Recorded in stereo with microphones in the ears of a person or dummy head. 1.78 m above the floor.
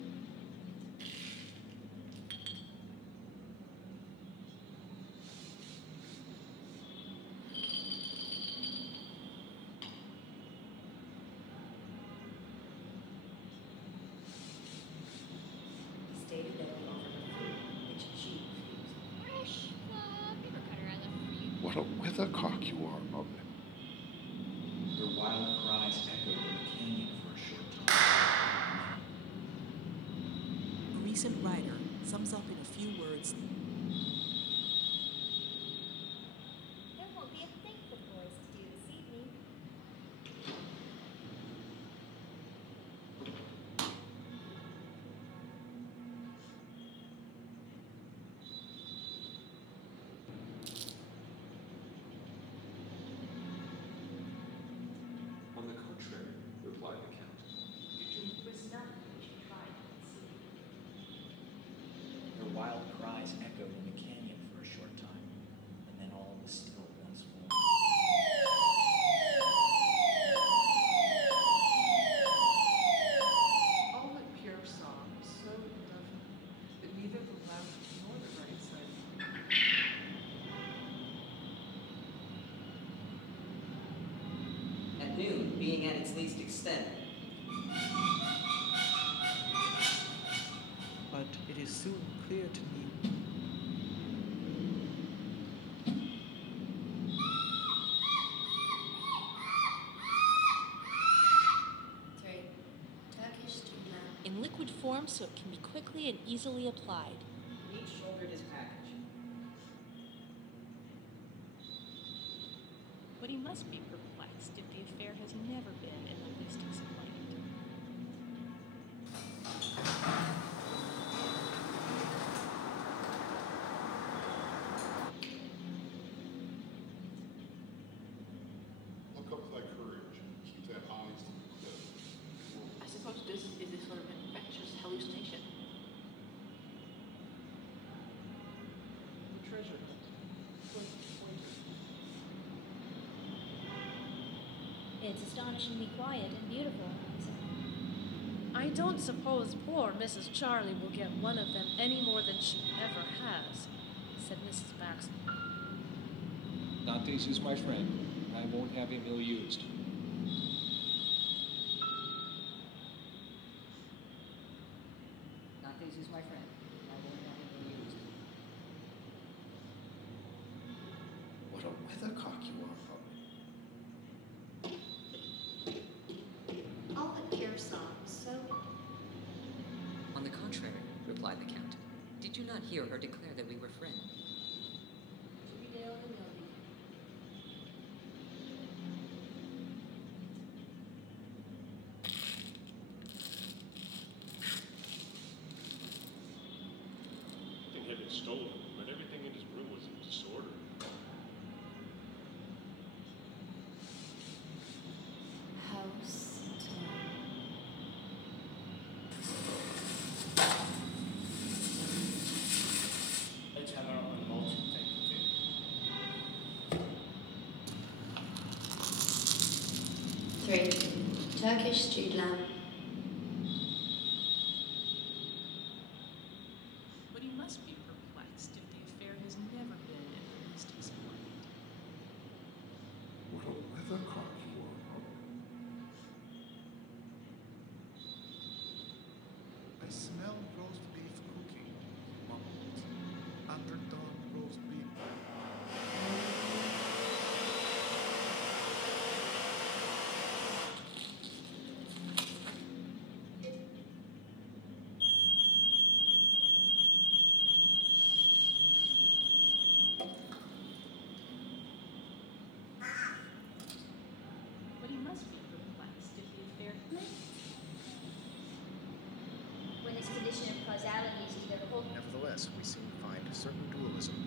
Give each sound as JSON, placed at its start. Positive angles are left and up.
{"t": 1.0, "sound": "crushing", "side_deg": -45, "distance_m": 2.5}
{"t": 2.3, "sound": "a clink", "side_deg": -55, "distance_m": 1.3}
{"t": 7.4, "sound": "a rattle", "side_deg": 10, "distance_m": 1.3}
{"t": 9.8, "sound": "tapping", "side_deg": 40, "distance_m": 6.0}
{"t": 16.1, "sound": "a woman speaking", "side_deg": 45, "distance_m": 6.0}
{"t": 19.2, "sound": "a woman speaking", "side_deg": -50, "distance_m": 0.6}
{"t": 21.6, "sound": "a man speaking", "side_deg": 10, "distance_m": 0.6}
{"t": 25.0, "sound": "a man speaking", "side_deg": -55, "distance_m": 3.0}
{"t": 27.9, "sound": "a clap", "side_deg": -60, "distance_m": 0.6}
{"t": 30.9, "sound": "a woman speaking", "side_deg": -65, "distance_m": 0.5}
{"t": 37.0, "sound": "a woman speaking", "side_deg": 30, "distance_m": 1.4}
{"t": 40.2, "sound": "a drawer", "side_deg": 40, "distance_m": 6.0}
{"t": 43.8, "sound": "a pop", "side_deg": -75, "distance_m": 0.8}
{"t": 50.6, "sound": "crumpling", "side_deg": -30, "distance_m": 0.9}
{"t": 55.5, "sound": "a man speaking", "side_deg": -15, "distance_m": 5.5}
{"t": 58.4, "sound": "a woman speaking", "side_deg": 20, "distance_m": 6.5}
{"t": 62.4, "sound": "a man speaking", "side_deg": -15, "distance_m": 2.0}
{"t": 67.5, "sound": "a fire alarm", "side_deg": -70, "distance_m": 1.9}
{"t": 73.9, "sound": "a woman speaking", "side_deg": -55, "distance_m": 1.8}
{"t": 79.2, "sound": "a bird", "side_deg": 5, "distance_m": 1.6}
{"t": 85.0, "sound": "a man speaking", "side_deg": 35, "distance_m": 6.0}
{"t": 87.5, "sound": "a squeak", "side_deg": -35, "distance_m": 1.9}
{"t": 91.1, "sound": "a woman speaking", "side_deg": 40, "distance_m": 0.7}
{"t": 93.0, "sound": "a whoosh", "side_deg": 35, "distance_m": 2.5}
{"t": 97.2, "sound": "a scream", "side_deg": -40, "distance_m": 3.0}
{"t": 102.2, "sound": "a woman speaking", "side_deg": 85, "distance_m": 4.0}
{"t": 104.2, "sound": "a woman speaking", "side_deg": -30, "distance_m": 0.6}
{"t": 107.7, "sound": "a man speaking", "side_deg": -70, "distance_m": 3.5}
{"t": 113.2, "sound": "a woman speaking", "side_deg": 15, "distance_m": 0.6}
{"t": 119.1, "sound": "a sliding door", "side_deg": 75, "distance_m": 0.6}
{"t": 125.2, "sound": "a finger snap", "side_deg": 30, "distance_m": 2.5}
{"t": 129.1, "sound": "a man speaking", "side_deg": -45, "distance_m": 5.0}
{"t": 132.8, "sound": "a woman speaking", "side_deg": 0, "distance_m": 1.6}
{"t": 139.3, "sound": "a woman speaking", "side_deg": -60, "distance_m": 1.0}
{"t": 145.0, "sound": "a woman speaking", "side_deg": 30, "distance_m": 1.1}
{"t": 148.5, "sound": "a woman speaking", "side_deg": 50, "distance_m": 0.8}
{"t": 155.3, "sound": "a piano", "side_deg": -30, "distance_m": 2.0}
{"t": 156.9, "sound": "a man speaking", "side_deg": -30, "distance_m": 1.0}
{"t": 161.8, "sound": "a piano", "side_deg": -45, "distance_m": 1.3}
{"t": 165.6, "sound": "a man speaking", "side_deg": 55, "distance_m": 1.2}
{"t": 171.5, "sound": "a man speaking", "side_deg": 50, "distance_m": 2.5}
{"t": 174.6, "sound": "running footsteps", "side_deg": -30, "distance_m": 6.0}
{"t": 176.9, "sound": "a woman speaking", "side_deg": -75, "distance_m": 3.5}
{"t": 178.5, "sound": "a piano", "side_deg": -30, "distance_m": 5.0}
{"t": 180.1, "sound": "a man speaking", "side_deg": -55, "distance_m": 1.1}
{"t": 185.5, "sound": "a woman speaking", "side_deg": -10, "distance_m": 4.5}
{"t": 192.0, "sound": "crushing", "side_deg": 20, "distance_m": 0.7}
{"t": 197.6, "sound": "a man speaking", "side_deg": -30, "distance_m": 1.7}
{"t": 200.8, "sound": "a microwave", "side_deg": 80, "distance_m": 7.0}
{"t": 205.6, "sound": "a woman speaking", "side_deg": -20, "distance_m": 1.5}
{"t": 209.1, "sound": "tearing paper", "side_deg": 60, "distance_m": 2.0}
{"t": 213.6, "sound": "hammering", "side_deg": 50, "distance_m": 3.5}
{"t": 217.7, "sound": "chewing", "side_deg": -75, "distance_m": 0.9}
{"t": 220.4, "sound": "a woman speaking", "side_deg": 35, "distance_m": 6.0}
{"t": 227.1, "sound": "a woman speaking", "side_deg": 80, "distance_m": 1.3}
{"t": 233.3, "sound": "a man speaking", "side_deg": 75, "distance_m": 1.9}
{"t": 239.8, "sound": "a man speaking", "side_deg": -60, "distance_m": 1.1}
{"t": 244.9, "sound": "a blender", "side_deg": 45, "distance_m": 6.5}
{"t": 250.8, "sound": "sawing", "side_deg": -25, "distance_m": 0.8}
{"t": 253.4, "sound": "a cowbell", "side_deg": -65, "distance_m": 3.0}
{"t": 255.0, "sound": "a fire alarm", "side_deg": 75, "distance_m": 1.9}
{"t": 260.0, "sound": "dripping", "side_deg": -55, "distance_m": 2.0}
{"t": 262.8, "sound": "a bird", "side_deg": 60, "distance_m": 1.8}
{"t": 264.8, "sound": "a woman speaking", "side_deg": 15, "distance_m": 1.6}
{"t": 266.9, "sound": "a child speaking", "side_deg": 45, "distance_m": 1.2}
{"t": 269.8, "sound": "a woman speaking", "side_deg": 80, "distance_m": 1.5}
{"t": 271.9, "sound": "a man speaking", "side_deg": 65, "distance_m": 0.5}